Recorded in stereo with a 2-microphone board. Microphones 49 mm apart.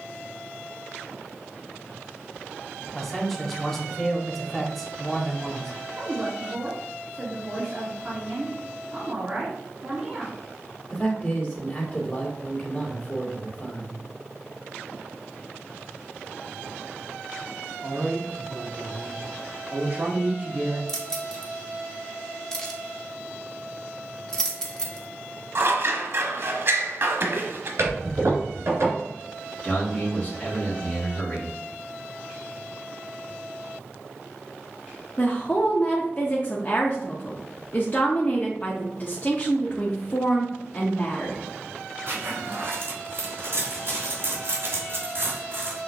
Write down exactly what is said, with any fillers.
Licentious wants to feel its effects more than once. Hello, boy, said the voice of the plane. I'm all right. Let me out. The fact is, in active life, one cannot afford to be fun. All right, I will try to meet you there. John Dean was evidently in a hurry. The whole metaphysics of Aristotle is dominated by the distinction between form and matter.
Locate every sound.
2.9 s a man speaking: 5° left (ahead or behind), 1.1 m
5.9 s a woman speaking: 15° right (ahead or behind), 1.5 m
10.9 s a man speaking: 35° left (ahead or behind), 1.8 m
17.8 s a man speaking: 35° right (ahead or behind), 1.4 m
20.9 s keys jangling: 10° left (ahead or behind), 0.8 m
25.6 s scissors: 55° right (ahead or behind), 0.9 m
27.8 s a toilet flushing: 65° right (ahead or behind), 2.5 m
29.6 s a man speaking: 30° left (ahead or behind), 1.8 m
35.2 s a woman speaking: 35° left (ahead or behind), 0.7 m
42.1 s a zipper: 55° right (ahead or behind), 2.5 m